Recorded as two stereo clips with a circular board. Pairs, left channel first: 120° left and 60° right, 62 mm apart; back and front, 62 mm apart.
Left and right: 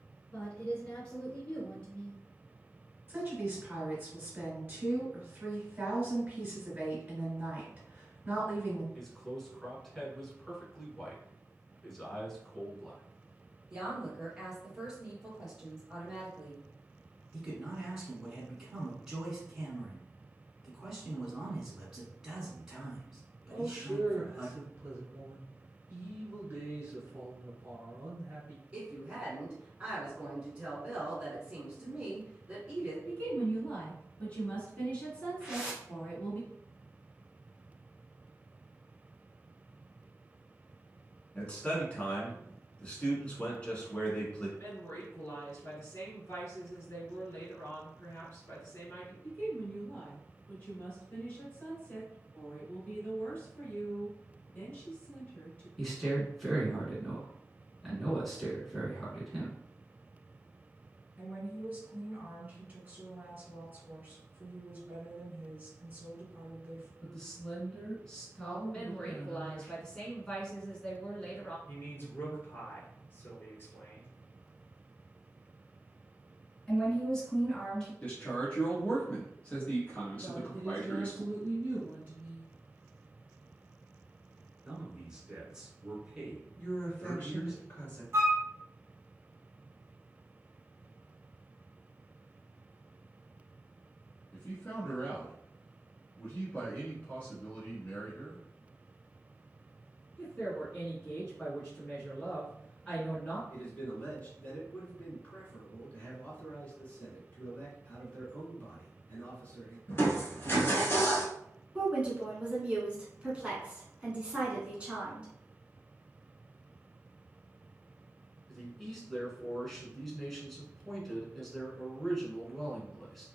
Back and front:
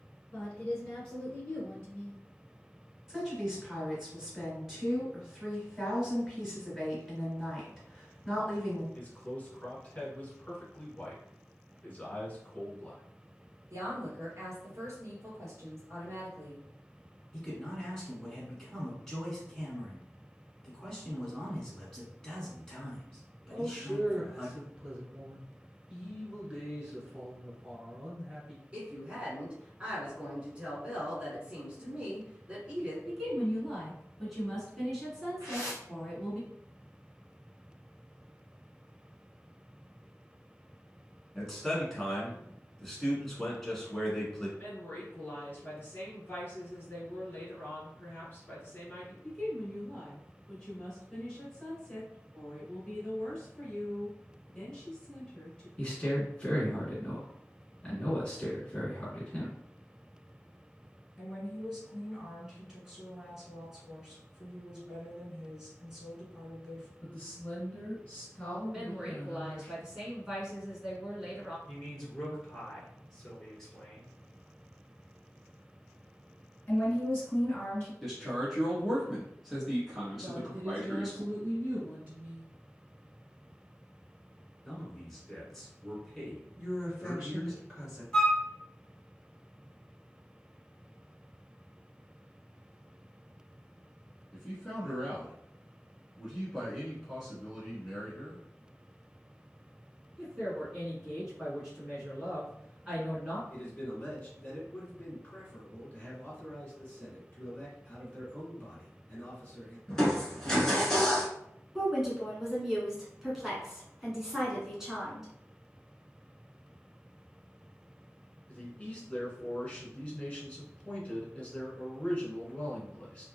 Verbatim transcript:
but it is an absolutely new one to me. Such of these pirates will spend two or three thousand pieces of eight in a night, not leaving. His close-cropped head was perfectly white, his eyes coal black. The onlooker asked the first needful questions automatically. He could not ask him what had become of Joyce Cameron. The question was on his lips a dozen times. But oh, sure, said the pleasant woman. Evil days have fallen upon our unhappy. If you hadn't, I was going to tell Bill that it seems to me that Edith. Begin when you like, but you must finish at sunset, or it will be. At study time, the students went just where they pleased. Men were equalized by the same vices as they were later on, perhaps by the same idea. Begin when you like, but you must finish at sunset, or it will be the worse for you. Then she sent her to. He stared very hard at Noah, and Noah stared very hard at him. And when he was clean armed, he took Sir Lancelot's horse, for he was better than his, and so departed they. But the slender, stout men were equalized by the same vices as they were later on. He means rope pie, Sylvie explained. And when he was clean armed, he discharge your old workman, says the economist of the proprietary school. Absolutely new one to me. Some of these debts were paid. Your affectionate cousin. If he found her out, would he by any possibility marry her? If there were any gauge by which to measure love, I know not. It has been alleged that it would have been preferable to have authorized the Senate to elect out of their own body an officer. Poor Winterbourne was amused, perplexed, and decidedly charmed. The East, therefore, should these nations appointed as their original dwelling place.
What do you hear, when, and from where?
0.3 s a woman speaking: 140° left, 1.3 m
3.1 s a woman speaking: 80° right, 1.7 m
8.9 s a man speaking: 165° right, 1.1 m
13.7 s a woman speaking: 20° left, 1.9 m
17.3 s a man speaking: 120° right, 1.0 m
23.5 s a man speaking: 65° right, 1.3 m
28.7 s a woman speaking: 30° right, 1.2 m
33.1 s a woman speaking: 90° left, 1.6 m
35.4 s a whoosh: 5° left, 1.7 m
41.4 s a man speaking: 105° left, 1.1 m
44.6 s a woman speaking: 140° left, 1.6 m
49.2 s a woman speaking: 120° left, 1.8 m
55.8 s a man speaking: 150° right, 1.6 m
61.2 s a woman speaking: 75° right, 1.4 m
67.0 s a woman speaking: 175° right, 1.4 m
68.7 s a woman speaking: 65° left, 1.3 m
71.7 s a man speaking: 105° left, 1.6 m
76.7 s a woman speaking: straight behind, 1.3 m
78.0 s a man speaking: 85° left, 1.1 m
80.2 s a woman speaking: 25° right, 1.6 m
84.7 s a man speaking: 105° right, 1.2 m
86.6 s a woman speaking: 80° left, 1.9 m
88.1 s a flute: 105° right, 0.7 m
94.3 s a man speaking: 85° left, 1.2 m
100.2 s a woman speaking: 70° left, 1.3 m
103.5 s a man speaking: 150° left, 1.8 m
109.9 s crushing: 105° left, 1.1 m
111.8 s a woman speaking: 70° right, 1.1 m
118.5 s a man speaking: 160° right, 1.1 m